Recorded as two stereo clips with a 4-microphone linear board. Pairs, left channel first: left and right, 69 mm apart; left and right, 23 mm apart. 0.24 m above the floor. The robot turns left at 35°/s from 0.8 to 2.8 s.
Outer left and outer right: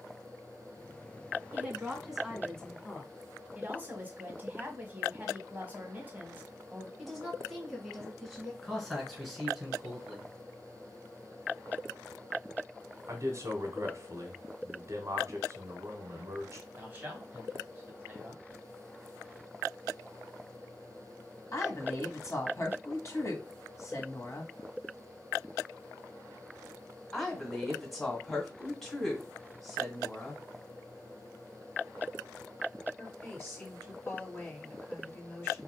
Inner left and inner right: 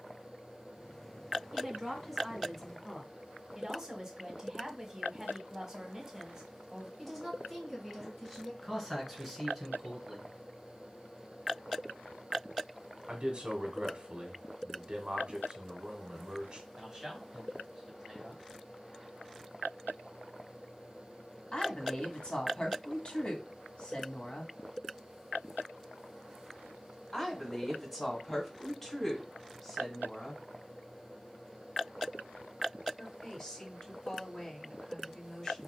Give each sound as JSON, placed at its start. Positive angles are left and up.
{"t": 1.5, "sound": "a woman speaking", "azimuth_deg": -150, "distance_m": 1.7}
{"t": 3.5, "sound": "a woman speaking", "side_deg": -25, "distance_m": 1.5}
{"t": 7.0, "sound": "a woman speaking", "side_deg": 0, "distance_m": 2.5}
{"t": 8.6, "sound": "a man speaking", "side_deg": 0, "distance_m": 2.5}
{"t": 13.1, "sound": "a man speaking", "side_deg": -45, "distance_m": 1.4}
{"t": 16.8, "sound": "a man speaking", "side_deg": -25, "distance_m": 1.8}
{"t": 21.5, "sound": "a woman speaking", "side_deg": 45, "distance_m": 1.5}
{"t": 27.1, "sound": "a woman speaking", "side_deg": 5, "distance_m": 1.6}
{"t": 33.0, "sound": "a woman speaking", "side_deg": 30, "distance_m": 1.6}